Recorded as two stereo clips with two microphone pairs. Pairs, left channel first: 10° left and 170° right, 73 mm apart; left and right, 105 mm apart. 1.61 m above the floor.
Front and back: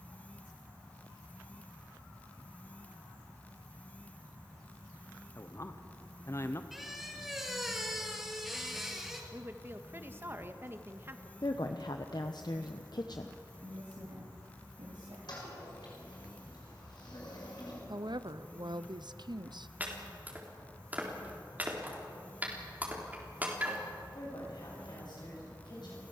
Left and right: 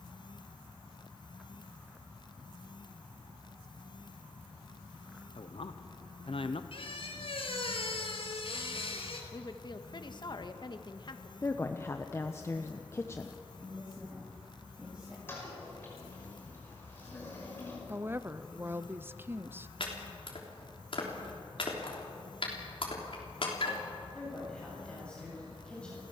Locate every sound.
5.3 s a man speaking: 60° left, 0.8 m
6.7 s a squeak: 105° left, 3 m
9.3 s a woman speaking: 135° left, 1.5 m
11.4 s a woman speaking: 25° left, 0.9 m
13.6 s a woman speaking: 170° right, 3.5 m
15.3 s a toilet flushing: 20° left, 6 m
17.9 s a woman speaking: 160° right, 0.6 m
19.8 s chopping: 125° left, 3.5 m
24.1 s a woman speaking: 10° left, 7.5 m